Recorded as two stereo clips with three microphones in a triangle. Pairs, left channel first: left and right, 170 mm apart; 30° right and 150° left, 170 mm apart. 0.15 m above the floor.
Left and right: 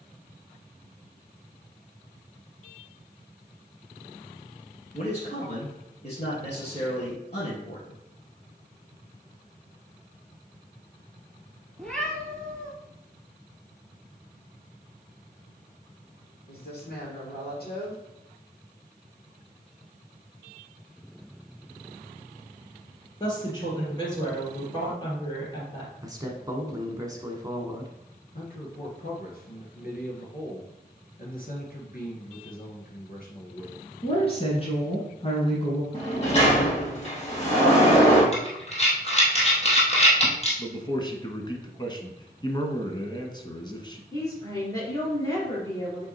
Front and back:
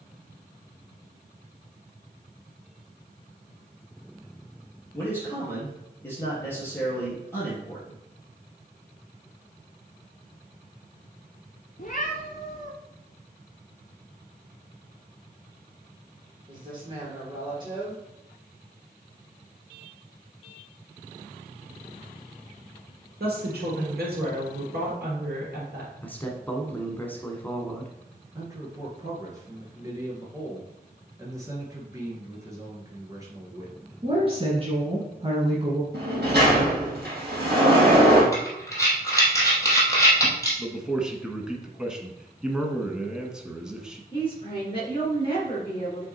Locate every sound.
4.9 s a man speaking: 45° left, 3 m
11.8 s a cat meowing: 5° left, 1.4 m
16.5 s a woman speaking: 90° left, 3 m
23.2 s a woman speaking: 150° left, 3.5 m
26.0 s a man speaking: 90° right, 1.1 m
28.4 s a man speaking: 85° left, 2 m
34.0 s a woman speaking: 115° left, 1.5 m
35.9 s a sliding door: 140° left, 3.5 m
38.3 s breathing: 40° left, 2.5 m
40.6 s a man speaking: 70° left, 1.1 m
44.1 s a woman speaking: 25° left, 3 m